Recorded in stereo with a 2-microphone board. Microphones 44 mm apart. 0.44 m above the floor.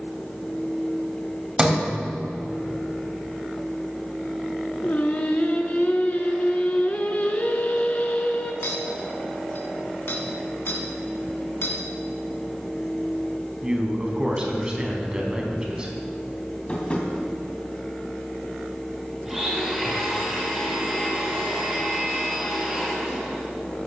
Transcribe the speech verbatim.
You, of course, understand the dead languages.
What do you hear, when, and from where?
1.6 s a sliding door: 20° right (ahead or behind), 3 m
4.8 s singing: 40° left (ahead or behind), 1.4 m
8.6 s a clink: 75° left (ahead or behind), 2 m
13.6 s a man speaking: 20° right (ahead or behind), 3.5 m
16.7 s tapping: 30° left (ahead or behind), 3.5 m
19.2 s a blender: 5° right (ahead or behind), 4 m